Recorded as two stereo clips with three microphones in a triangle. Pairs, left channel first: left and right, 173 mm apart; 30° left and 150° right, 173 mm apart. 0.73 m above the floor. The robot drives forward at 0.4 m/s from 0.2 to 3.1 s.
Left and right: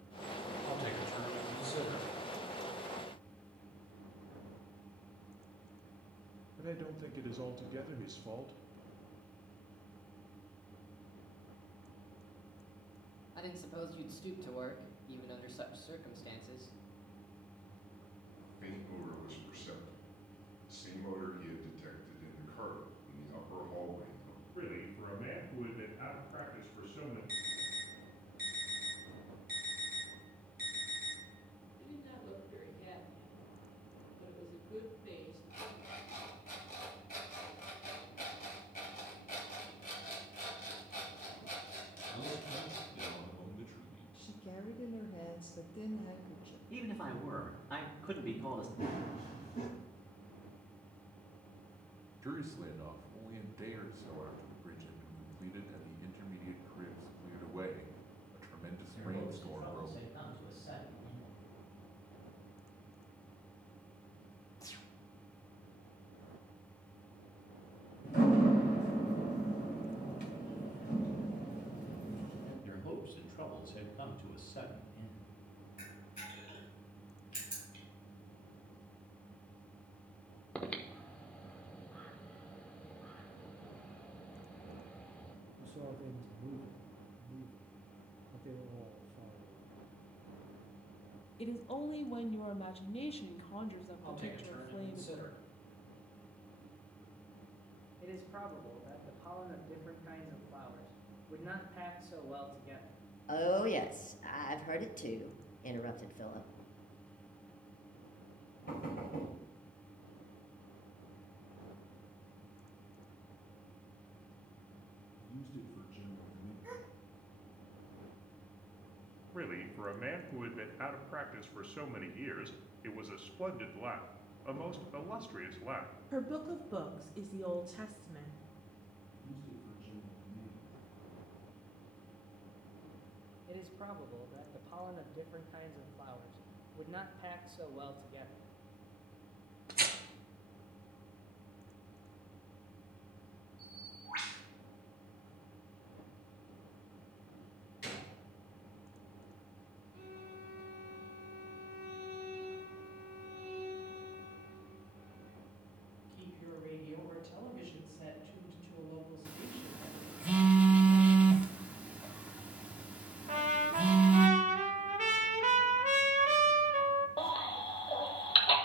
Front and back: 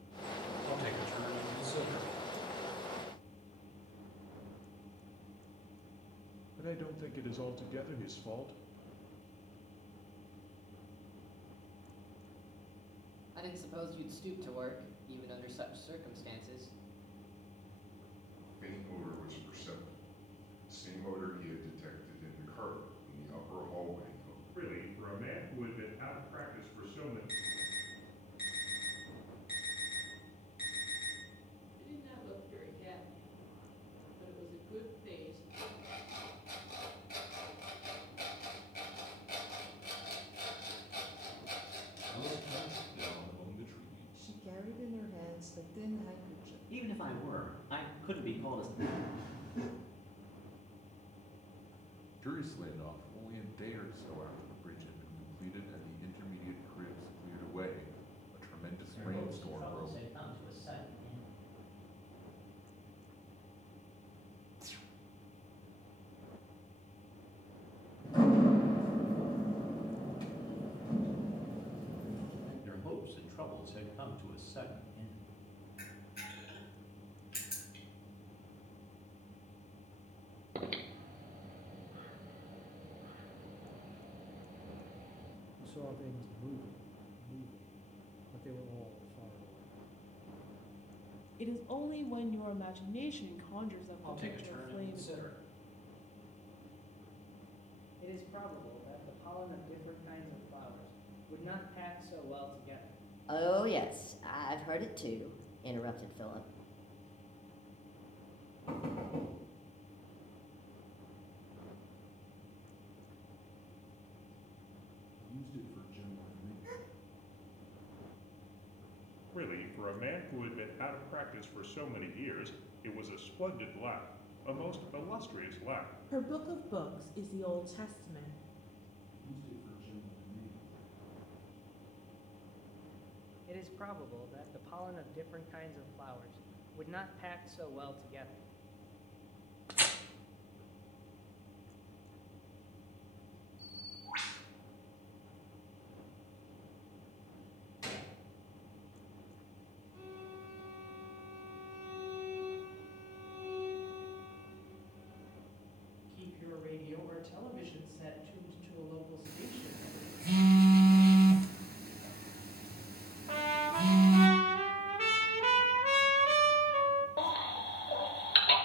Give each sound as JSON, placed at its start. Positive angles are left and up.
{"t": 0.6, "sound": "a man speaking", "azimuth_deg": 30, "distance_m": 2.0}
{"t": 6.6, "sound": "a man speaking", "azimuth_deg": -35, "distance_m": 0.6}
{"t": 13.3, "sound": "a man speaking", "azimuth_deg": 150, "distance_m": 1.1}
{"t": 18.4, "sound": "a man speaking", "azimuth_deg": 100, "distance_m": 3.0}
{"t": 24.5, "sound": "a man speaking", "azimuth_deg": 50, "distance_m": 4.5}
{"t": 27.3, "sound": "an alarm", "azimuth_deg": 55, "distance_m": 5.0}
{"t": 31.8, "sound": "a woman speaking", "azimuth_deg": 55, "distance_m": 4.5}
{"t": 35.5, "sound": "an alarm clock", "azimuth_deg": 55, "distance_m": 2.0}
{"t": 42.1, "sound": "a man speaking", "azimuth_deg": 50, "distance_m": 5.0}
{"t": 44.1, "sound": "a woman speaking", "azimuth_deg": 145, "distance_m": 0.6}
{"t": 46.7, "sound": "a man speaking", "azimuth_deg": 10, "distance_m": 1.6}
{"t": 48.8, "sound": "running footsteps", "azimuth_deg": 55, "distance_m": 4.5}
{"t": 52.2, "sound": "a man speaking", "azimuth_deg": -30, "distance_m": 1.2}
{"t": 58.9, "sound": "a man speaking", "azimuth_deg": 95, "distance_m": 4.0}
{"t": 64.6, "sound": "a gunshot", "azimuth_deg": 150, "distance_m": 1.0}
{"t": 68.0, "sound": "a door slam", "azimuth_deg": 95, "distance_m": 2.0}
{"t": 72.6, "sound": "a man speaking", "azimuth_deg": 100, "distance_m": 1.7}
{"t": 75.8, "sound": "a camera shutter", "azimuth_deg": 55, "distance_m": 4.5}
{"t": 80.5, "sound": "breathing", "azimuth_deg": 175, "distance_m": 0.9}
{"t": 85.6, "sound": "a man speaking", "azimuth_deg": -65, "distance_m": 0.7}
{"t": 91.4, "sound": "a woman speaking", "azimuth_deg": 50, "distance_m": 0.6}
{"t": 94.0, "sound": "a man speaking", "azimuth_deg": 55, "distance_m": 3.0}
{"t": 98.0, "sound": "a man speaking", "azimuth_deg": -5, "distance_m": 1.3}
{"t": 103.3, "sound": "a woman speaking", "azimuth_deg": 80, "distance_m": 0.7}
{"t": 108.7, "sound": "knocking", "azimuth_deg": 85, "distance_m": 3.5}
{"t": 115.2, "sound": "a man speaking", "azimuth_deg": 100, "distance_m": 1.2}
{"t": 116.6, "sound": "a gasp", "azimuth_deg": -170, "distance_m": 1.2}
{"t": 119.3, "sound": "a man speaking", "azimuth_deg": -10, "distance_m": 1.0}
{"t": 126.1, "sound": "a woman speaking", "azimuth_deg": -10, "distance_m": 0.7}
{"t": 129.1, "sound": "a man speaking", "azimuth_deg": 95, "distance_m": 3.5}
{"t": 133.5, "sound": "a man speaking", "azimuth_deg": -70, "distance_m": 0.7}
{"t": 139.7, "sound": "tearing paper", "azimuth_deg": -70, "distance_m": 0.7}
{"t": 143.6, "sound": "a bird", "azimuth_deg": 70, "distance_m": 3.0}
{"t": 147.8, "sound": "a gunshot", "azimuth_deg": 100, "distance_m": 3.5}
{"t": 149.9, "sound": "a violin", "azimuth_deg": -80, "distance_m": 1.4}
{"t": 156.1, "sound": "a woman speaking", "azimuth_deg": 65, "distance_m": 5.0}
{"t": 159.2, "sound": "a phone buzzing", "azimuth_deg": -175, "distance_m": 0.7}
{"t": 163.3, "sound": "a trumpet", "azimuth_deg": -115, "distance_m": 0.7}
{"t": 167.2, "sound": "a baby crying", "azimuth_deg": 35, "distance_m": 1.0}